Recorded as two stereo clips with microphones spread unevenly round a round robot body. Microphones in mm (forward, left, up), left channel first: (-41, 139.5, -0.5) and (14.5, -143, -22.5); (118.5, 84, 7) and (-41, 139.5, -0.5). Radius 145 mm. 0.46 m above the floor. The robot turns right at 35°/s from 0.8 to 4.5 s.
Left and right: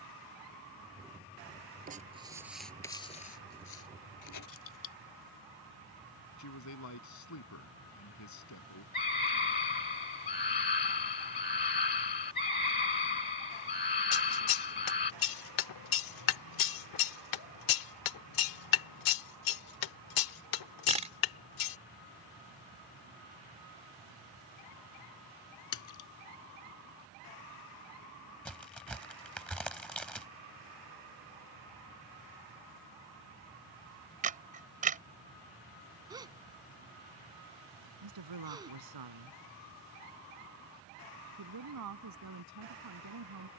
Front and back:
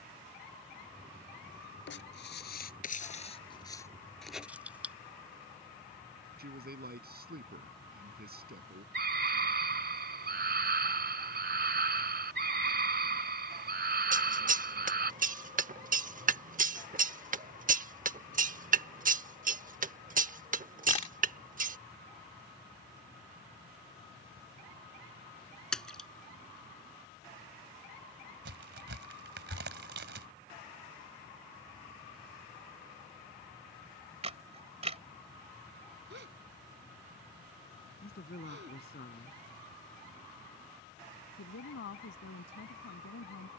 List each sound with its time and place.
1.9 s writing: 15° right; by 4.5 s 75° left
4.5 s keys jangling: 80° left
6.4 s a man speaking: 135° left
8.9 s a scream: 160° left
14.1 s scissors: 120° left
20.9 s a camera shutter: 40° right
25.7 s a splash: 65° left
28.4 s a crack: 170° right
34.2 s a camera shutter: 140° right
36.1 s a gasp: 155° right
38.0 s a man speaking: 75° right
41.4 s a woman speaking: 45° right